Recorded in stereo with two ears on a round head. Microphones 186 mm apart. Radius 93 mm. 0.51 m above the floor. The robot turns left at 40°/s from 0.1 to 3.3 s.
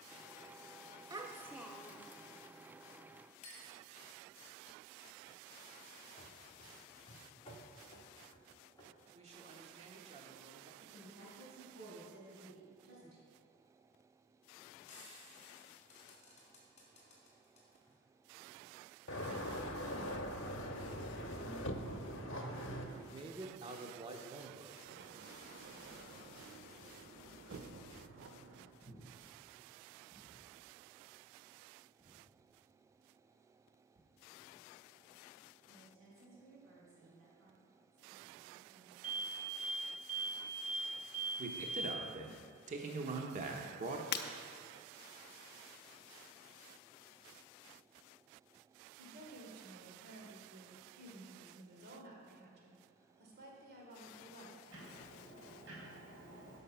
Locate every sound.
1.1 s a child speaking: 155° right, 0.8 m; by 2.1 s 165° left, 0.8 m
3.4 s a clink: 35° left (ahead or behind), 2.5 m
6.2 s running footsteps: 40° left (ahead or behind), 1.6 m; by 8.9 s 20° left (ahead or behind), 3 m
9.1 s a woman speaking: 35° right (ahead or behind), 1.4 m
10.8 s a woman speaking: 50° right (ahead or behind), 4.5 m
14.9 s frying: 35° left (ahead or behind), 3 m
19.1 s a door slam: 60° left (ahead or behind), 1.0 m
23.0 s a man speaking: 25° right (ahead or behind), 0.9 m
24.9 s a door slam: 65° right (ahead or behind), 0.9 m
28.8 s breathing: 25° right (ahead or behind), 1.7 m
35.7 s a woman speaking: 75° right (ahead or behind), 4 m
39.0 s a fire alarm: 30° right (ahead or behind), 2 m
41.4 s a man speaking: 40° right (ahead or behind), 0.9 m
44.1 s breaking glass: 50° left (ahead or behind), 0.6 m
49.0 s a woman speaking: 50° right (ahead or behind), 2 m
54.7 s ticking: 70° right (ahead or behind), 4 m